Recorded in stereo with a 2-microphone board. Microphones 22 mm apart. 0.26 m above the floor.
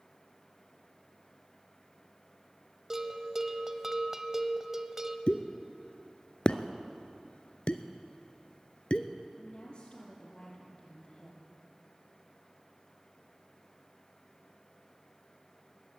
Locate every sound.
2.9 s a bell: 20° right (ahead or behind), 1.2 m
5.3 s a pop: 45° left (ahead or behind), 0.9 m
9.4 s a woman speaking: 40° left (ahead or behind), 6.5 m